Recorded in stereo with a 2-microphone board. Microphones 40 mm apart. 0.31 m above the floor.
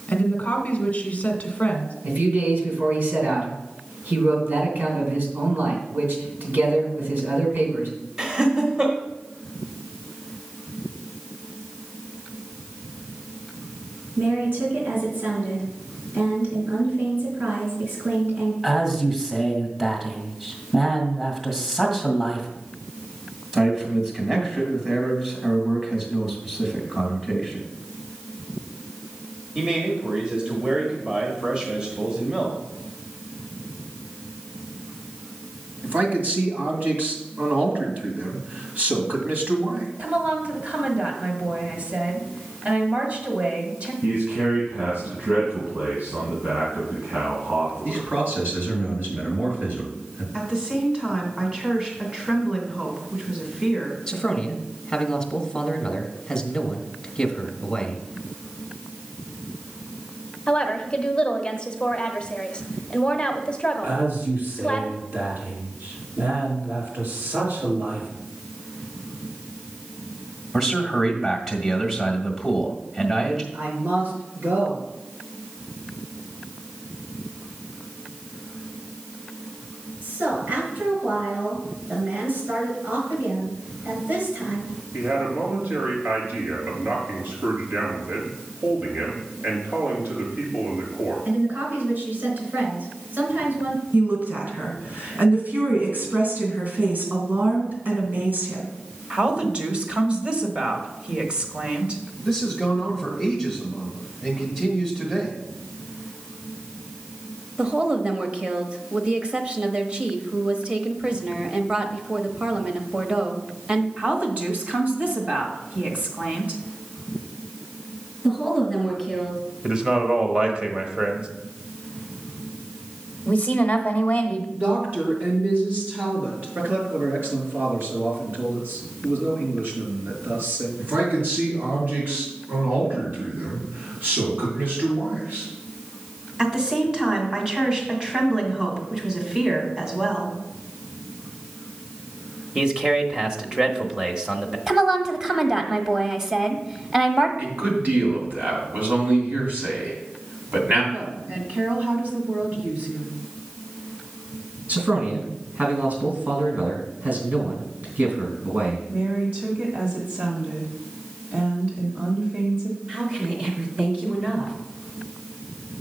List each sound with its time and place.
0.1 s a woman speaking: 35° left (ahead or behind), 1.2 m
2.0 s a man speaking: 65° right (ahead or behind), 2.5 m
8.2 s laughter: 25° right (ahead or behind), 1.1 m
14.2 s a woman speaking: 70° right (ahead or behind), 3.5 m
18.6 s a man speaking: 10° right (ahead or behind), 1.8 m
23.5 s a man speaking: 20° right (ahead or behind), 2.5 m
29.6 s a man speaking: 25° right (ahead or behind), 1.5 m
35.8 s a man speaking: 50° right (ahead or behind), 1.9 m
40.0 s a woman speaking: 45° right (ahead or behind), 2.0 m
44.0 s a man speaking: 60° right (ahead or behind), 3 m
47.8 s a man speaking: 60° right (ahead or behind), 4 m
50.3 s a woman speaking: 25° right (ahead or behind), 2.5 m
54.1 s a man speaking: 15° left (ahead or behind), 1.3 m
60.5 s a woman speaking: 25° left (ahead or behind), 1.1 m
63.8 s a man speaking: 70° right (ahead or behind), 4.5 m
70.5 s a man speaking: 5° right (ahead or behind), 1.8 m
73.5 s a man speaking: 75° right (ahead or behind), 4 m
80.0 s a woman speaking: 70° right (ahead or behind), 4.5 m
84.9 s a man speaking: 60° right (ahead or behind), 3.5 m
91.2 s a woman speaking: 70° right (ahead or behind), 3.5 m
93.9 s a woman speaking: 60° right (ahead or behind), 3.5 m
99.1 s a woman speaking: 30° right (ahead or behind), 1.3 m
102.2 s a man speaking: 10° right (ahead or behind), 1.7 m
107.6 s a woman speaking: 30° right (ahead or behind), 1.0 m
114.0 s a woman speaking: 45° right (ahead or behind), 2 m
118.2 s a woman speaking: centre (ahead or behind), 1.8 m
119.6 s a man speaking: 25° right (ahead or behind), 1.2 m
123.2 s a woman speaking: 30° left (ahead or behind), 1.0 m
124.5 s a woman speaking: 45° right (ahead or behind), 2.5 m
126.5 s a man speaking: 65° right (ahead or behind), 3.5 m
130.8 s a man speaking: 65° right (ahead or behind), 3.5 m
136.4 s a woman speaking: 20° right (ahead or behind), 1.9 m
142.6 s a man speaking: 20° right (ahead or behind), 1.0 m
144.7 s a woman speaking: 15° right (ahead or behind), 1.1 m
147.4 s a man speaking: 60° right (ahead or behind), 3 m
150.9 s a woman speaking: 40° right (ahead or behind), 2 m
154.7 s a man speaking: 50° right (ahead or behind), 3 m
158.9 s a woman speaking: 50° right (ahead or behind), 1.6 m
162.9 s a woman speaking: 35° right (ahead or behind), 2 m